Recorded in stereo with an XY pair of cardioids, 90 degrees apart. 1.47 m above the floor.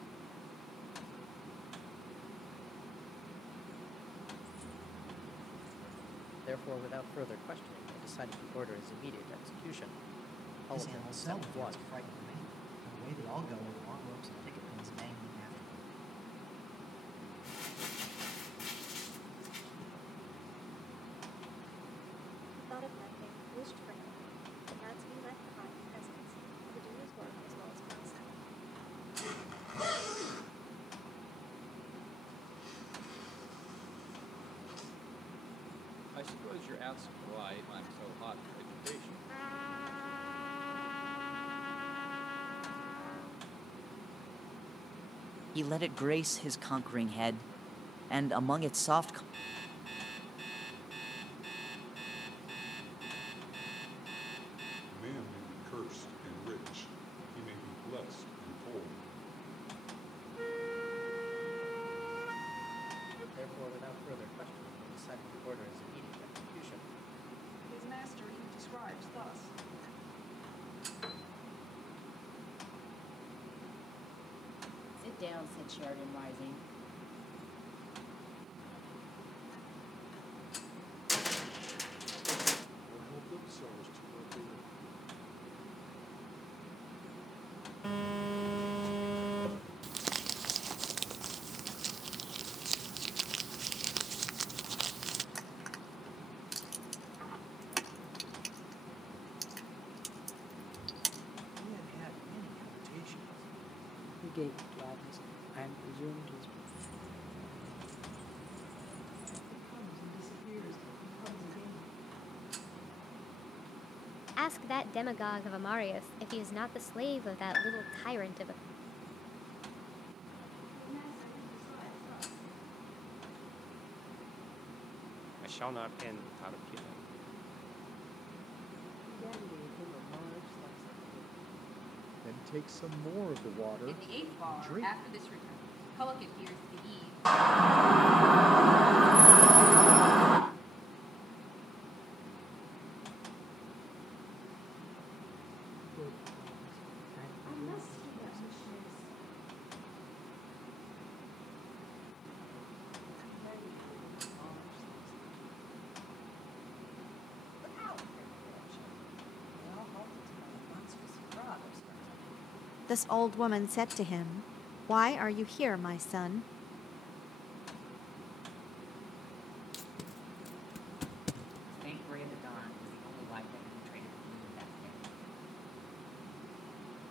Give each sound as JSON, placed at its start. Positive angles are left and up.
{"t": 4.4, "sound": "keys jangling", "azimuth_deg": 5, "distance_m": 1.5}
{"t": 6.5, "sound": "a man speaking", "azimuth_deg": 45, "distance_m": 0.7}
{"t": 10.7, "sound": "a man speaking", "azimuth_deg": -30, "distance_m": 6.0}
{"t": 17.4, "sound": "crumpling", "azimuth_deg": 65, "distance_m": 4.5}
{"t": 22.6, "sound": "a woman speaking", "azimuth_deg": -40, "distance_m": 3.5}
{"t": 29.1, "sound": "a zipper", "azimuth_deg": 40, "distance_m": 8.5}
{"t": 36.1, "sound": "a man speaking", "azimuth_deg": -65, "distance_m": 1.5}
{"t": 39.3, "sound": "a trumpet", "azimuth_deg": 40, "distance_m": 2.0}
{"t": 45.5, "sound": "a man speaking", "azimuth_deg": -10, "distance_m": 0.6}
{"t": 49.3, "sound": "an alarm clock", "azimuth_deg": -5, "distance_m": 8.5}
{"t": 54.9, "sound": "a man speaking", "azimuth_deg": 0, "distance_m": 4.5}
{"t": 60.4, "sound": "a flute", "azimuth_deg": -5, "distance_m": 0.9}
{"t": 63.4, "sound": "a man speaking", "azimuth_deg": 10, "distance_m": 4.0}
{"t": 67.7, "sound": "a woman speaking", "azimuth_deg": 10, "distance_m": 6.0}
{"t": 71.0, "sound": "a piano", "azimuth_deg": 25, "distance_m": 1.5}
{"t": 75.0, "sound": "a woman speaking", "azimuth_deg": 40, "distance_m": 2.5}
{"t": 81.1, "sound": "a cupboard door", "azimuth_deg": 15, "distance_m": 0.7}
{"t": 82.9, "sound": "a man speaking", "azimuth_deg": 10, "distance_m": 3.5}
{"t": 87.8, "sound": "a phone buzzing", "azimuth_deg": 10, "distance_m": 4.5}
{"t": 89.8, "sound": "crumpling", "azimuth_deg": -45, "distance_m": 0.6}
{"t": 95.3, "sound": "crushing", "azimuth_deg": -15, "distance_m": 2.0}
{"t": 101.6, "sound": "a man speaking", "azimuth_deg": -55, "distance_m": 2.5}
{"t": 104.2, "sound": "a man speaking", "azimuth_deg": 30, "distance_m": 1.5}
{"t": 106.6, "sound": "keys jangling", "azimuth_deg": 10, "distance_m": 1.2}
{"t": 109.5, "sound": "a woman speaking", "azimuth_deg": 35, "distance_m": 5.5}
{"t": 114.4, "sound": "a woman speaking", "azimuth_deg": 45, "distance_m": 0.5}
{"t": 117.5, "sound": "a piano", "azimuth_deg": 65, "distance_m": 1.0}
{"t": 120.8, "sound": "a woman speaking", "azimuth_deg": 45, "distance_m": 9.0}
{"t": 125.4, "sound": "a man speaking", "azimuth_deg": -5, "distance_m": 0.6}
{"t": 129.1, "sound": "a woman speaking", "azimuth_deg": 15, "distance_m": 1.7}
{"t": 132.2, "sound": "a man speaking", "azimuth_deg": -35, "distance_m": 0.8}
{"t": 133.9, "sound": "a woman speaking", "azimuth_deg": 5, "distance_m": 6.0}
{"t": 137.2, "sound": "a siren", "azimuth_deg": 5, "distance_m": 5.5}
{"t": 145.8, "sound": "a man speaking", "azimuth_deg": 35, "distance_m": 4.0}
{"t": 147.4, "sound": "a woman speaking", "azimuth_deg": 50, "distance_m": 5.0}
{"t": 153.3, "sound": "a woman speaking", "azimuth_deg": 65, "distance_m": 9.0}
{"t": 157.6, "sound": "a woman speaking", "azimuth_deg": 55, "distance_m": 7.0}
{"t": 162.9, "sound": "a woman speaking", "azimuth_deg": 60, "distance_m": 0.5}
{"t": 169.7, "sound": "tape being pulled", "azimuth_deg": 35, "distance_m": 1.8}
{"t": 171.7, "sound": "a man speaking", "azimuth_deg": 20, "distance_m": 8.5}